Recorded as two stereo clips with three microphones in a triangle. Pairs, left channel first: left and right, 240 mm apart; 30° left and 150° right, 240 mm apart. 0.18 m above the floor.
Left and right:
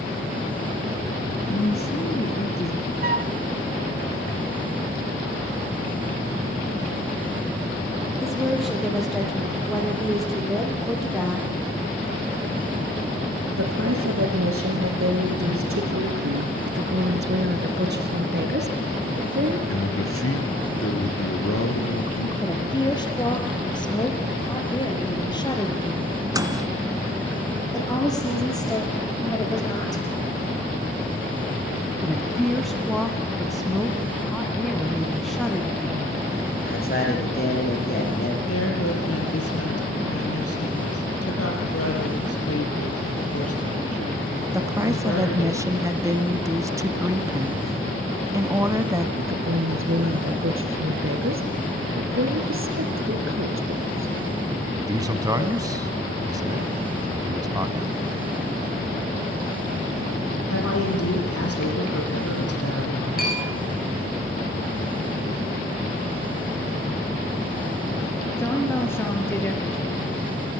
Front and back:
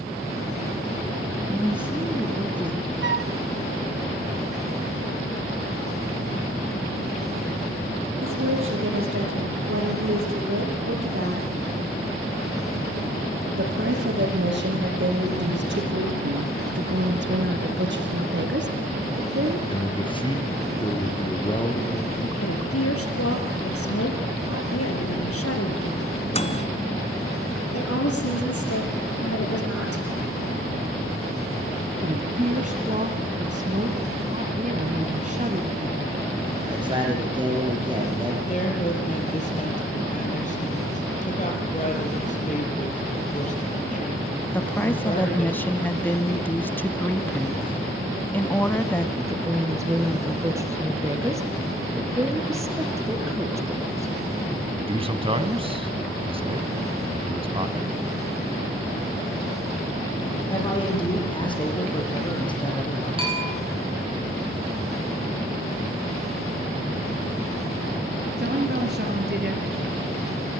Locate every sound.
1.5 s a woman speaking: 125° left, 2.5 m
3.0 s a flute: 130° right, 0.6 m
8.2 s a woman speaking: straight behind, 7 m
13.6 s a woman speaking: 115° right, 4.5 m
16.7 s a woman speaking: 125° right, 3 m
19.7 s a man speaking: 95° left, 3.5 m
22.4 s a woman speaking: 20° left, 4 m
26.3 s a microwave: 20° right, 1.8 m
27.7 s a woman speaking: 15° left, 9 m
32.0 s a woman speaking: straight behind, 1.7 m
36.6 s a man speaking: 140° left, 7.5 m
38.5 s a woman speaking: 85° left, 5.5 m
44.5 s a woman speaking: 40° right, 1.1 m
49.2 s a woman speaking: 75° right, 3.5 m
54.8 s a man speaking: 140° right, 1.5 m
60.5 s a man speaking: 100° left, 6.5 m
63.2 s a bell: 140° left, 7 m
68.4 s a woman speaking: 170° left, 3.5 m